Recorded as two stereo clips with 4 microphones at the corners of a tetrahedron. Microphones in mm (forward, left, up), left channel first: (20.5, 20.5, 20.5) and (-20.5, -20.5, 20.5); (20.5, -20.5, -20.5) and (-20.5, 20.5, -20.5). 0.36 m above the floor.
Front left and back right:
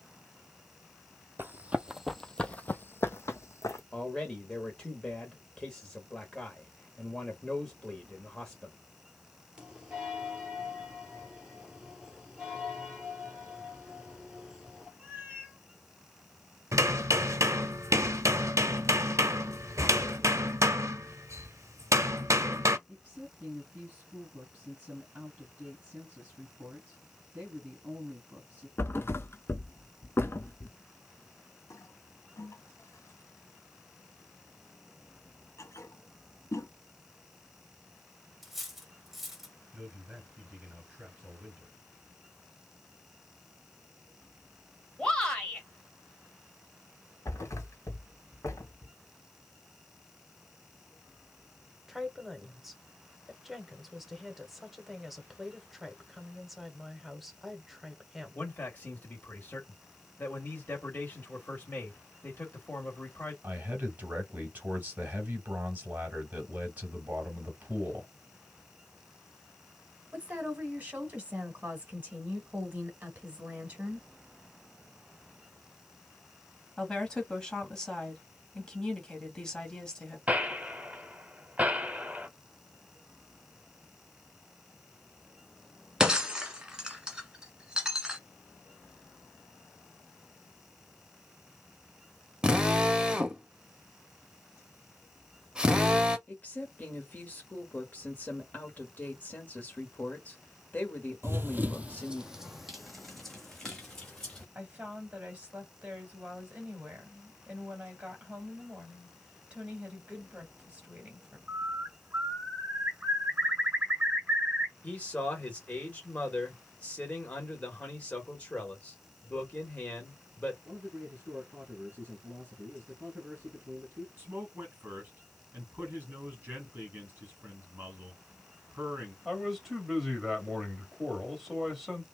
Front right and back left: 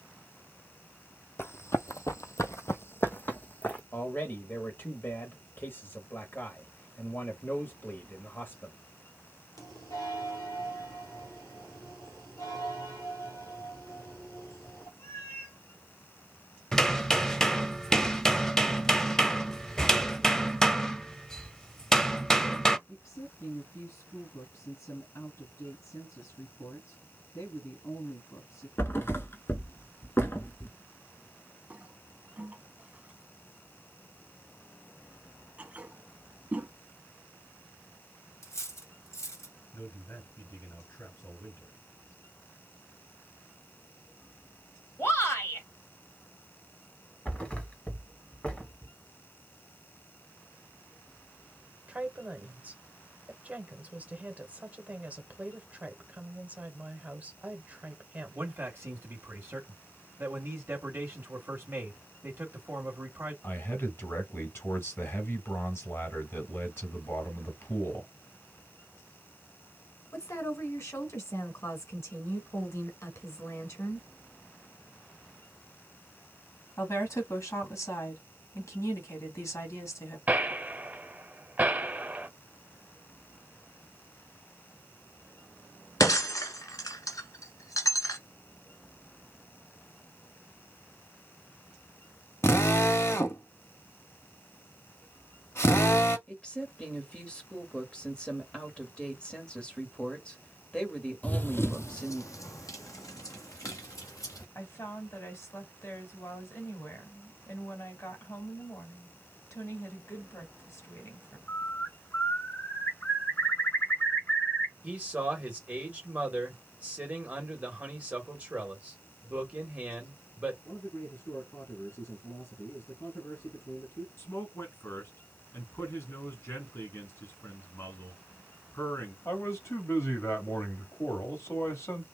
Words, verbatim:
Already there were two bad cases of black eye and one of nosebleed in the hospital. Excepting a few school books and some out-of-date census reports, they were the only books it could. You'll do that to be digging out traps all winter. Why? Tripe and onions. If Jenkins was to hint at such a thing as a plate of tripe coming inside my house, I'd tripe him. One fact seems to be pretty certain, that when these depredations were first made, they took the form of reprisal. I headed directly towards the heavy bronze ladder that led to the bottom of the pool. What's that over your shoulder? Santa Claus continued, holding up his lantern. Albert took Beauchamp aside and communicated these ideas to him. Excepting a few school books and some out-of-date census reports, they were the only books in... I found that I slept there as well as anywhere, and when I got home in the morning, Tony had a good breakfast waiting for me. He saw his aged mother sitting under the honeysuckle trellis, book in hand, but... One of the great historic controversies in philosophy is the controversy between the two. Smoke went first, and put his nose gently against his friend's muzzle, purring. I was too busy that morning to quarrel, so I sent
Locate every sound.
1.4 s running footsteps: 85° right, 0.7 m; by 3.8 s 20° left, 1.2 m
3.9 s a man speaking: 25° right, 1.0 m
9.6 s a bell: 60° right, 2.5 m
15.0 s a cat meowing: 80° right, 3 m
16.7 s hammering: 125° right, 0.5 m
22.9 s a woman speaking: 75° right, 3 m
28.8 s a thud: straight ahead, 0.9 m
31.7 s a toilet flushing: 70° left, 0.8 m
38.4 s cutlery clinking: 45° right, 1.1 m
39.7 s a man speaking: 70° right, 3.5 m
45.0 s a shout: 30° right, 2 m
47.2 s a thud: 25° left, 1.3 m
51.9 s a woman speaking: 140° left, 1.3 m
58.4 s a man speaking: 95° left, 1.4 m
63.4 s a man speaking: 75° right, 2 m
70.1 s a woman speaking: 75° right, 2 m
76.8 s a woman speaking: 30° right, 2 m
80.3 s a gunshot: 175° left, 0.9 m
86.0 s breaking glass: 60° right, 1.1 m
92.4 s a drill: 65° right, 0.8 m
96.3 s a woman speaking: 10° left, 1.5 m
101.2 s running footsteps: 105° right, 0.5 m; by 104.5 s 35° right, 1.9 m
104.5 s a woman speaking: 70° right, 2.5 m
111.5 s a bird: 85° right, 1.4 m
114.8 s a man speaking: 90° left, 1.5 m
120.7 s a man speaking: 85° right, 3.5 m
124.2 s a man speaking: 80° right, 3.5 m
129.2 s a man speaking: 45° right, 1.7 m